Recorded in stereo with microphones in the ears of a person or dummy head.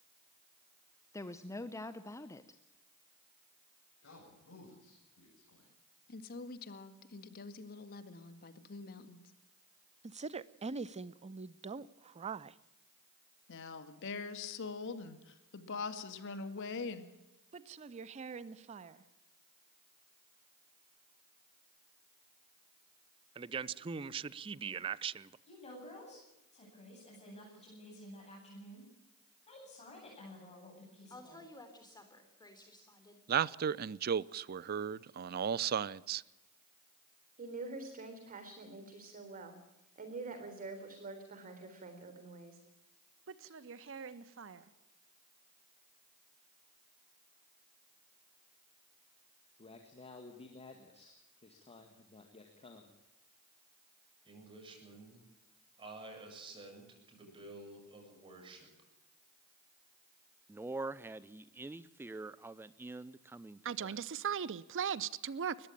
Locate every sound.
1.1 s a woman speaking: 15° left (ahead or behind), 0.8 m
4.0 s a man speaking: 65° left (ahead or behind), 8 m
6.1 s a woman speaking: 55° left (ahead or behind), 1.8 m
10.0 s a woman speaking: 35° right (ahead or behind), 0.6 m
13.5 s a woman speaking: 65° left (ahead or behind), 2.5 m
17.5 s a woman speaking: 40° right (ahead or behind), 1.2 m
23.4 s a man speaking: 30° right (ahead or behind), 0.7 m
25.5 s a woman speaking: 35° left (ahead or behind), 10 m
31.1 s a woman speaking: 20° left (ahead or behind), 3.5 m
33.3 s a man speaking: 50° right (ahead or behind), 0.6 m
37.4 s a woman speaking: 45° right (ahead or behind), 3.5 m
43.3 s a woman speaking: 70° right (ahead or behind), 1.5 m
49.6 s a man speaking: 30° left (ahead or behind), 1.9 m
54.2 s a man speaking: 30° right (ahead or behind), 7.5 m
60.5 s a man speaking: 15° right (ahead or behind), 0.6 m
63.6 s a woman speaking: 65° right (ahead or behind), 0.8 m